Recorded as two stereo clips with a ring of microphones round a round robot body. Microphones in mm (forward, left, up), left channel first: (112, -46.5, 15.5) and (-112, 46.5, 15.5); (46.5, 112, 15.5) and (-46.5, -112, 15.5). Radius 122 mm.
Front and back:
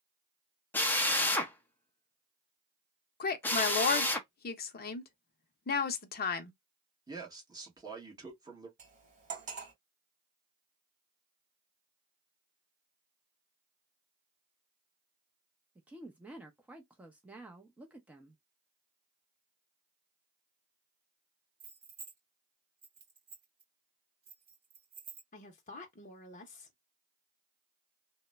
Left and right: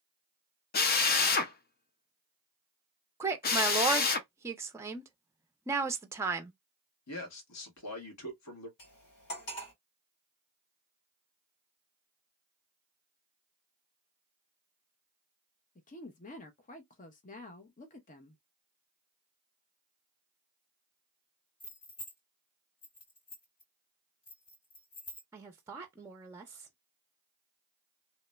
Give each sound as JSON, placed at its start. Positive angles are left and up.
{"t": 0.7, "sound": "a drill", "azimuth_deg": 55, "distance_m": 0.6}
{"t": 3.2, "sound": "a woman speaking", "azimuth_deg": -40, "distance_m": 0.5}
{"t": 7.1, "sound": "a man speaking", "azimuth_deg": 85, "distance_m": 1.4}
{"t": 8.8, "sound": "cutlery clinking", "azimuth_deg": 95, "distance_m": 2.0}
{"t": 15.8, "sound": "a woman speaking", "azimuth_deg": 80, "distance_m": 0.6}
{"t": 21.6, "sound": "keys jangling", "azimuth_deg": 105, "distance_m": 2.0}
{"t": 25.3, "sound": "a woman speaking", "azimuth_deg": -40, "distance_m": 0.6}